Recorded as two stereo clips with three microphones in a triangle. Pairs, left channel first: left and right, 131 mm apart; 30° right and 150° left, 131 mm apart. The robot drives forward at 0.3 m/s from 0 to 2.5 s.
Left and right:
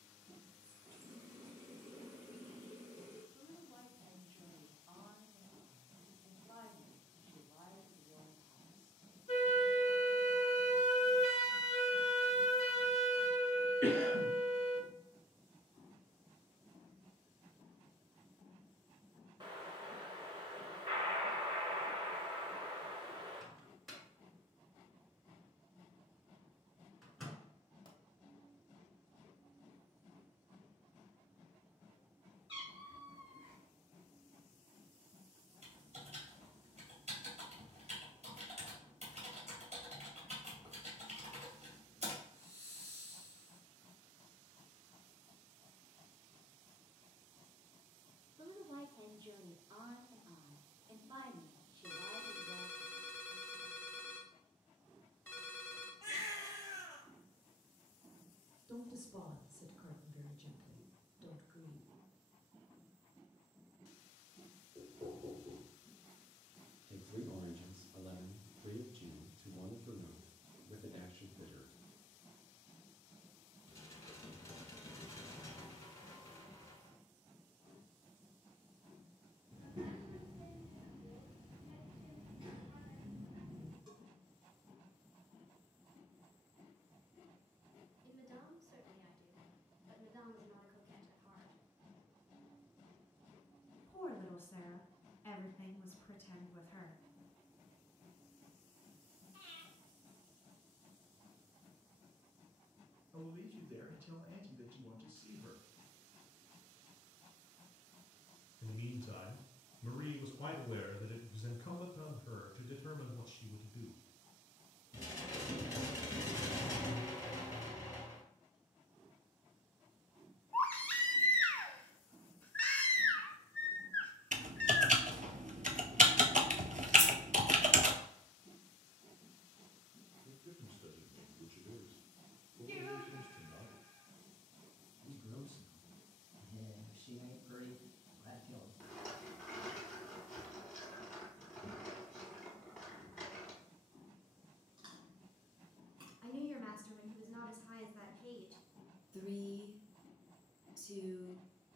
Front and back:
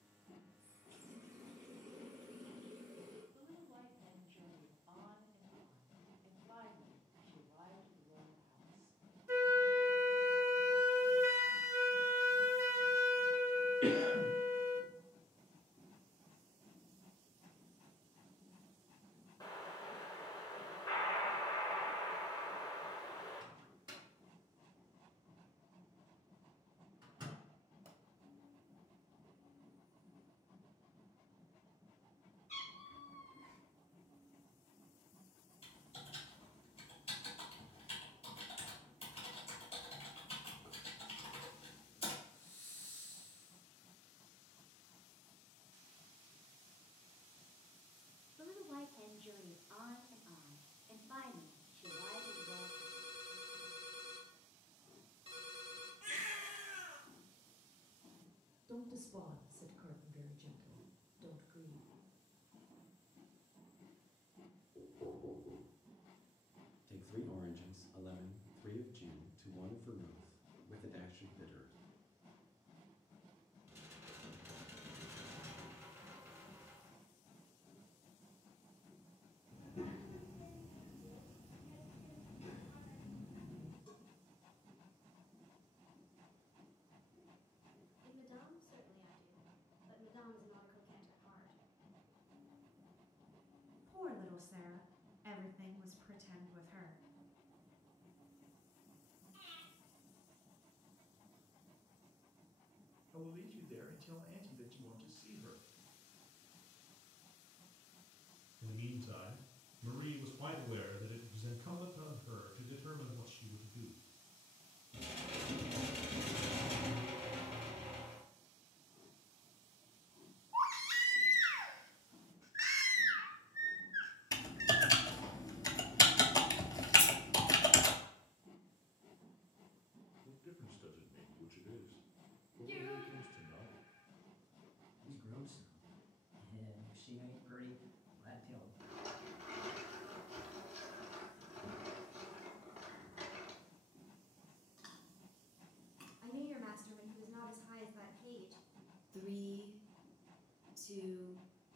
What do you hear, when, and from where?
0.6 s a running tap: 145° right, 1.3 m; by 3.2 s 160° right, 1.7 m
3.3 s a woman speaking: 170° left, 1.4 m
9.3 s a flute: 90° left, 0.6 m
13.8 s a cough: 155° left, 1.9 m
19.4 s an explosion: 70° right, 1.4 m
23.4 s a microwave: straight behind, 1.5 m
27.9 s a pop: 135° left, 1.2 m
32.5 s a cat meowing: 50° right, 2.5 m
35.6 s typing on a keyboard: 65° right, 2 m
42.3 s a hiss: 95° right, 2 m
48.4 s a woman speaking: 120° right, 1.5 m
51.8 s a ringtone: 165° left, 1.6 m
56.0 s a baby crying: 155° left, 1.4 m
58.7 s a woman speaking: straight behind, 1.9 m
64.8 s knocking: 90° right, 2 m
66.9 s a man speaking: 95° right, 1.4 m
73.7 s dishes clattering: 110° left, 0.8 m
79.5 s a child speaking: 45° right, 1.7 m
83.9 s a bell: 50° right, 2 m
88.0 s a woman speaking: 45° right, 1.5 m
93.9 s a woman speaking: 130° left, 1.1 m
99.3 s breathing: 50° right, 2.5 m
103.1 s a man speaking: 125° right, 1.3 m
108.6 s a man speaking: 130° left, 1.5 m
114.9 s dishes clattering: 145° left, 1.5 m
120.5 s a baby crying: 150° left, 0.6 m
124.3 s typing on a keyboard: 95° right, 0.5 m
127.0 s scissors: 60° right, 1.8 m
130.2 s a man speaking: 95° right, 1.8 m
132.7 s singing: 85° right, 1.9 m
135.0 s a man speaking: 140° left, 1.4 m
138.8 s a rattle: 175° left, 1.7 m
144.8 s chewing: 115° right, 1.2 m
146.2 s a woman speaking: 160° left, 1.3 m
149.1 s a woman speaking: 170° right, 1.1 m